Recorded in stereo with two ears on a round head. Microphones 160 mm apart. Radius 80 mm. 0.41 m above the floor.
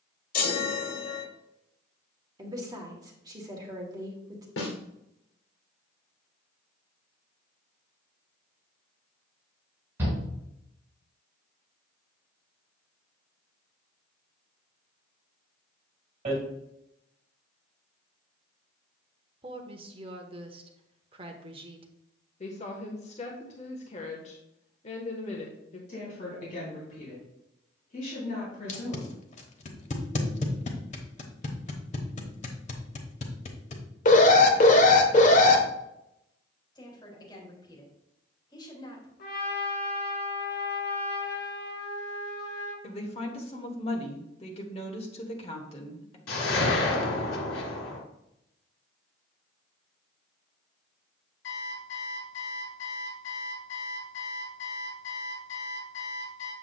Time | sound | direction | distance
0.3 | a chime | 50° left (ahead or behind) | 1.9 m
2.4 | a woman speaking | 20° right (ahead or behind) | 1.4 m
4.6 | a snare drum | 90° left | 2 m
10.0 | a shout | 15° right (ahead or behind) | 3.5 m
16.2 | hammering | 45° right (ahead or behind) | 2.5 m
19.4 | a woman speaking | 30° right (ahead or behind) | 0.9 m
22.4 | a woman speaking | 40° left (ahead or behind) | 1.0 m
25.9 | a woman speaking | 45° left (ahead or behind) | 3 m
28.7 | tape being pulled | 40° left (ahead or behind) | 1.1 m
34.0 | an alarm | 45° left (ahead or behind) | 0.9 m
36.8 | a woman speaking | 25° left (ahead or behind) | 3 m
39.2 | a trumpet | 55° left (ahead or behind) | 1.6 m
42.8 | a woman speaking | 35° left (ahead or behind) | 1.4 m
46.3 | a whoosh | 85° left | 1.9 m
51.4 | an alarm clock | 80° left | 3.5 m